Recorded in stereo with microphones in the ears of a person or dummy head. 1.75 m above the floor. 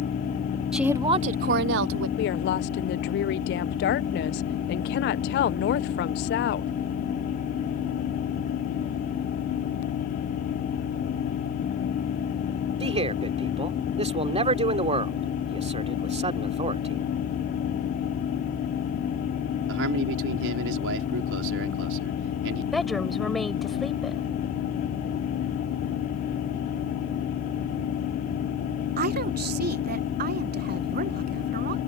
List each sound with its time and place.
0.7 s a woman speaking: 5° left (ahead or behind); by 2.1 s 70° right (ahead or behind)
2.2 s a woman speaking: 45° left (ahead or behind)
12.8 s a man speaking: 35° right (ahead or behind)
19.7 s a man speaking: 60° right (ahead or behind)
22.7 s a woman speaking: 5° right (ahead or behind)
29.0 s a woman speaking: 55° right (ahead or behind)